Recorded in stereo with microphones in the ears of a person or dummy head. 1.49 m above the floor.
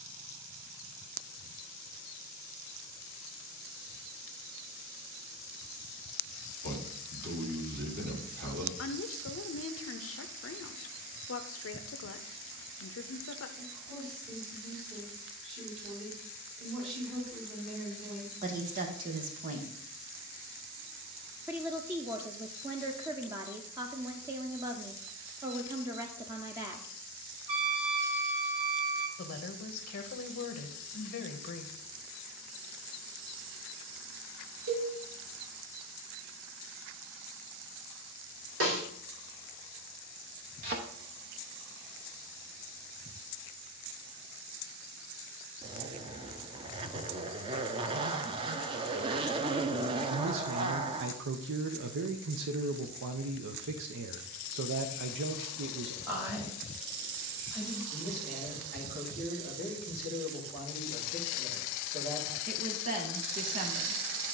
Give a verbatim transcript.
What? Go use zip in a pallet? On which the little man turned sharp round, walked straight up to Gluck, and drew himself up. Of course things are useless, she retorted, in what she hoped was a merry voice. But he stuck to his point. Pretty little seahorses with slender, curving bodies often went sailing above me, or would come to rest upon my back. The letter was carefully worded and very brief. Procured a very considerable quantity of fixed air, so that I judged it was I. I mean, in this manner, I procured a very considerable quantity of fixed air, so that it was then December.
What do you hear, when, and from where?
6.6 s a man speaking: 65° right (ahead or behind), 3.5 m
8.8 s a woman speaking: 70° left (ahead or behind), 0.6 m
13.6 s a woman speaking: 45° right (ahead or behind), 3 m
18.4 s a woman speaking: 40° right (ahead or behind), 1.3 m
21.5 s a woman speaking: 15° right (ahead or behind), 0.6 m
27.5 s a trumpet: 25° right (ahead or behind), 0.8 m
29.2 s a woman speaking: 50° left (ahead or behind), 1.1 m
34.7 s a cowbell: 85° right, 1.6 m
38.6 s a snare drum: 65° right (ahead or behind), 2.5 m
40.6 s a thud: 30° right (ahead or behind), 0.9 m
45.6 s a zipper: 30° right (ahead or behind), 0.7 m
50.1 s a man speaking: 65° right (ahead or behind), 0.6 m
56.1 s a woman speaking: 5° right (ahead or behind), 2.5 m
57.9 s a man speaking: 45° right (ahead or behind), 2.5 m
62.5 s a woman speaking: 45° right (ahead or behind), 1.4 m